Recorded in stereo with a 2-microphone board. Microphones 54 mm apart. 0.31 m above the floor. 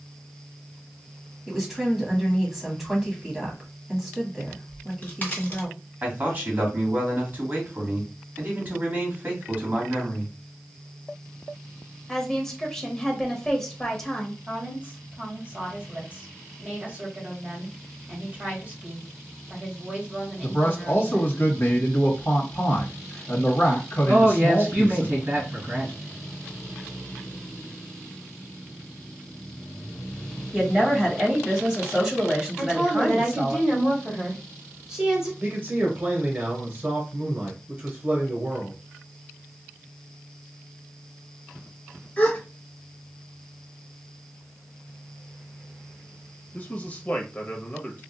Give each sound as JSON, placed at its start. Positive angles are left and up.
{"t": 1.5, "sound": "a woman speaking", "side_deg": -10, "distance_m": 1.8}
{"t": 4.7, "sound": "a crack", "side_deg": 35, "distance_m": 1.6}
{"t": 6.0, "sound": "a man speaking", "side_deg": -30, "distance_m": 2.5}
{"t": 12.1, "sound": "a woman speaking", "side_deg": 10, "distance_m": 0.9}
{"t": 14.5, "sound": "a woman speaking", "side_deg": -25, "distance_m": 1.8}
{"t": 20.4, "sound": "a man speaking", "side_deg": 40, "distance_m": 1.6}
{"t": 24.1, "sound": "a man speaking", "side_deg": -40, "distance_m": 2.5}
{"t": 30.5, "sound": "a woman speaking", "side_deg": -15, "distance_m": 1.8}
{"t": 32.6, "sound": "a woman speaking", "side_deg": -15, "distance_m": 1.3}
{"t": 35.4, "sound": "a man speaking", "side_deg": -30, "distance_m": 1.0}
{"t": 42.2, "sound": "a gasp", "side_deg": 30, "distance_m": 1.1}
{"t": 46.5, "sound": "a man speaking", "side_deg": 30, "distance_m": 1.0}